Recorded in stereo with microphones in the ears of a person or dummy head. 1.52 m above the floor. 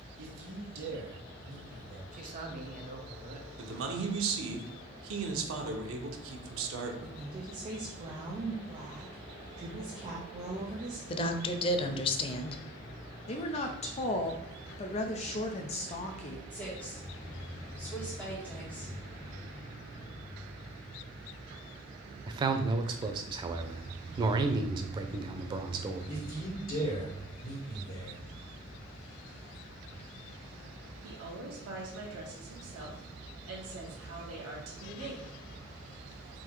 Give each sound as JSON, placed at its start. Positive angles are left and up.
{"t": 0.2, "sound": "a man speaking", "side_deg": -70, "distance_m": 1.3}
{"t": 2.1, "sound": "a man speaking", "side_deg": -40, "distance_m": 0.8}
{"t": 3.6, "sound": "a man speaking", "side_deg": -75, "distance_m": 1.0}
{"t": 7.0, "sound": "a woman speaking", "side_deg": -30, "distance_m": 0.7}
{"t": 11.1, "sound": "a woman speaking", "side_deg": 30, "distance_m": 0.6}
{"t": 13.3, "sound": "a woman speaking", "side_deg": 35, "distance_m": 0.5}
{"t": 16.5, "sound": "a woman speaking", "side_deg": 10, "distance_m": 1.5}
{"t": 22.3, "sound": "a man speaking", "side_deg": -25, "distance_m": 0.6}
{"t": 26.1, "sound": "a man speaking", "side_deg": 40, "distance_m": 2.0}
{"t": 31.0, "sound": "a woman speaking", "side_deg": -80, "distance_m": 1.0}